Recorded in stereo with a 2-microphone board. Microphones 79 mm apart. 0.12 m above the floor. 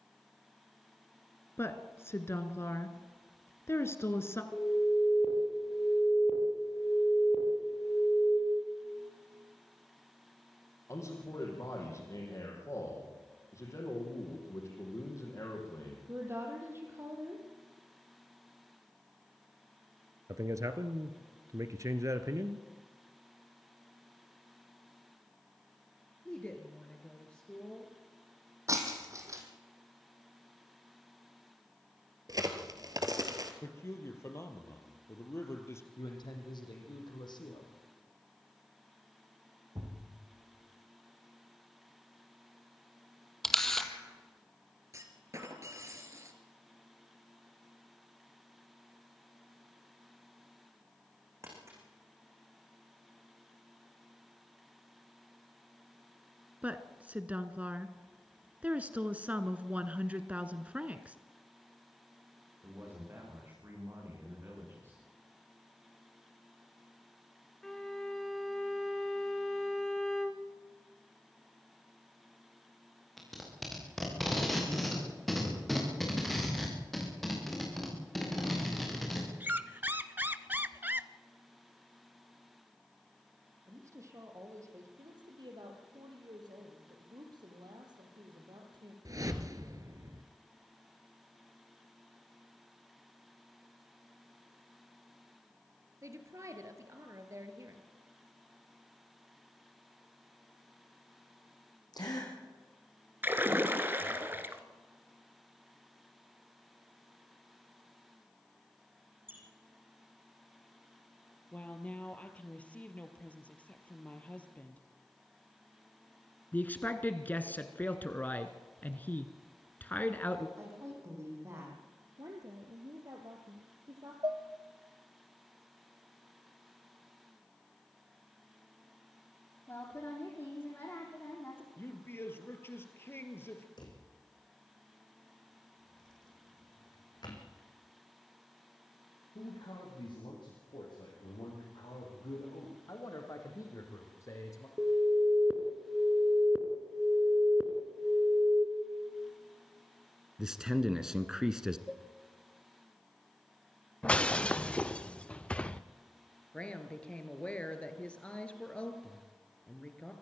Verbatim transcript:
"But," said Danglars, "there is still a si—" Unsupported bodies in air fall. It's a general rule to which balloons and aeroplanes... Your daughter, did you call in? Nothing has happened to make you change that opinion? He didn't want to go to school. Peculiar phenomenon for the river dis- You intend visiting Il Colosseo? "But," said Danglars, "there is still a sum of one hundred thousand francs." There wasn't that much free money in the villages. Mister Shaw always says he looks to be about forty years old, but whoops and laughs like he was about twenty. They deprive it of the honor of their hearing. While now I can receive no presents except from my husband. The expected guests had failed to arrive, and he, tired out... I quite believe that. One day, when he was out walking, he saw... Well, put on your things, and right after that, you have to... You'd be as rich as kings if... Who would carve these lumps of quartz like the one could carve good oak? I wonder if I could beat your group. Say it's my... This tenderness increased as... Graham became aware that his eyes were open and regarded...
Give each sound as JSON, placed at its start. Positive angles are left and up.
{"t": 1.6, "sound": "a woman speaking", "side_deg": 35, "distance_m": 1.5}
{"t": 4.5, "sound": "an alarm", "side_deg": 5, "distance_m": 5.0}
{"t": 10.9, "sound": "a man speaking", "side_deg": 40, "distance_m": 5.5}
{"t": 16.1, "sound": "a woman speaking", "side_deg": -30, "distance_m": 4.5}
{"t": 20.3, "sound": "a man speaking", "side_deg": -45, "distance_m": 1.5}
{"t": 26.2, "sound": "a woman speaking", "side_deg": 15, "distance_m": 2.5}
{"t": 28.7, "sound": "breaking glass", "side_deg": -40, "distance_m": 3.0}
{"t": 32.3, "sound": "a crack", "side_deg": -50, "distance_m": 2.0}
{"t": 33.6, "sound": "a man speaking", "side_deg": 35, "distance_m": 2.5}
{"t": 36.0, "sound": "a man speaking", "side_deg": 70, "distance_m": 4.5}
{"t": 39.8, "sound": "a thud", "side_deg": -60, "distance_m": 6.0}
{"t": 43.4, "sound": "a camera shutter", "side_deg": 5, "distance_m": 1.5}
{"t": 44.9, "sound": "a clunk", "side_deg": -40, "distance_m": 2.5}
{"t": 51.4, "sound": "crumpling", "side_deg": -40, "distance_m": 7.0}
{"t": 56.6, "sound": "a woman speaking", "side_deg": -20, "distance_m": 1.1}
{"t": 62.6, "sound": "a man speaking", "side_deg": -35, "distance_m": 9.5}
{"t": 67.6, "sound": "a violin", "side_deg": 5, "distance_m": 1.7}
{"t": 73.2, "sound": "tape being pulled", "side_deg": 0, "distance_m": 6.5}
{"t": 79.4, "sound": "a squeak", "side_deg": -25, "distance_m": 0.6}
{"t": 83.7, "sound": "a man speaking", "side_deg": -40, "distance_m": 4.0}
{"t": 85.0, "sound": "a woman speaking", "side_deg": -65, "distance_m": 4.0}
{"t": 89.0, "sound": "a whoosh", "side_deg": -50, "distance_m": 1.6}
{"t": 96.0, "sound": "a woman speaking", "side_deg": -40, "distance_m": 2.5}
{"t": 101.9, "sound": "a gasp", "side_deg": 60, "distance_m": 5.5}
{"t": 103.2, "sound": "a splash", "side_deg": -25, "distance_m": 1.4}
{"t": 109.3, "sound": "a squeak", "side_deg": -25, "distance_m": 4.5}
{"t": 111.5, "sound": "a woman speaking", "side_deg": 20, "distance_m": 2.5}
{"t": 116.5, "sound": "a man speaking", "side_deg": 25, "distance_m": 1.2}
{"t": 120.6, "sound": "a woman speaking", "side_deg": -35, "distance_m": 7.5}
{"t": 122.2, "sound": "a woman speaking", "side_deg": -55, "distance_m": 2.5}
{"t": 124.2, "sound": "dishes clattering", "side_deg": -60, "distance_m": 1.5}
{"t": 129.7, "sound": "a woman speaking", "side_deg": 30, "distance_m": 5.5}
{"t": 131.8, "sound": "a man speaking", "side_deg": 30, "distance_m": 2.5}
{"t": 133.8, "sound": "a drawer", "side_deg": 65, "distance_m": 3.5}
{"t": 139.3, "sound": "a man speaking", "side_deg": 75, "distance_m": 6.0}
{"t": 142.9, "sound": "a man speaking", "side_deg": 45, "distance_m": 4.5}
{"t": 144.8, "sound": "an alarm", "side_deg": -20, "distance_m": 1.3}
{"t": 150.4, "sound": "a man speaking", "side_deg": -10, "distance_m": 1.2}
{"t": 151.9, "sound": "dishes clattering", "side_deg": 5, "distance_m": 1.1}
{"t": 154.0, "sound": "breaking glass", "side_deg": 15, "distance_m": 1.0}
{"t": 156.5, "sound": "a woman speaking", "side_deg": 15, "distance_m": 2.5}